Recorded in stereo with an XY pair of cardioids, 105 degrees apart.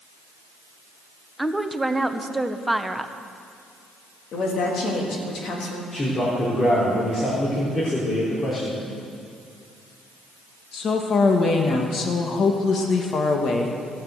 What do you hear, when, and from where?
1.4 s a woman speaking: 5° right, 1.0 m
4.3 s a woman speaking: 70° left, 3.5 m
5.9 s a man speaking: 35° left, 4 m
10.7 s a woman speaking: 50° left, 1.4 m